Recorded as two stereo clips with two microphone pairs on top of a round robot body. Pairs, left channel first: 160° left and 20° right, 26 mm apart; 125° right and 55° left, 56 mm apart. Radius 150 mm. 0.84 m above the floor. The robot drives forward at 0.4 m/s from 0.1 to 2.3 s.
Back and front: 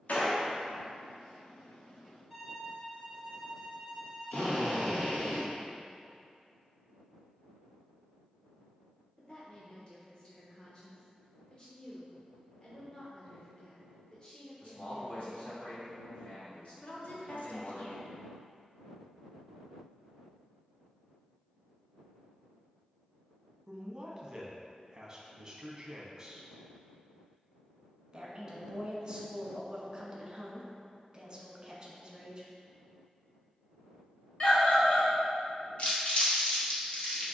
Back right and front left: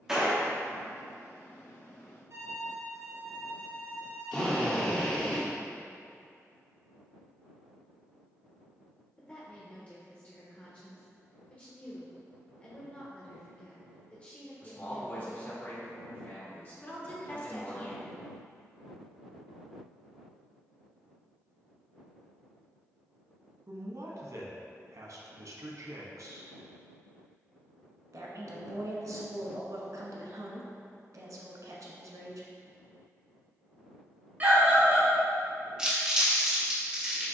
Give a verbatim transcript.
But that made no difference to her conscience, which knew, and would not let her forget, that she had The been small boys have separated from their families. But I'll do the best I can. From what, then? Asked Mister Jenks. There ain't a boy in the school but what'll come to me home, Dad spoke, catching his rage.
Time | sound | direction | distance
0.1 | a gunshot | 130° left | 0.9 m
2.3 | a violin | 75° left | 1.1 m
4.3 | a drill | 160° left | 1.6 m
9.2 | a woman speaking | 175° right | 1.1 m
14.6 | a man speaking | 170° right | 1.8 m
16.8 | a woman speaking | straight behind | 1.3 m
23.7 | a man speaking | 50° left | 1.0 m
28.1 | a woman speaking | 45° left | 1.0 m
34.4 | a scream | 110° left | 1.9 m
35.8 | crumpling | 130° left | 1.5 m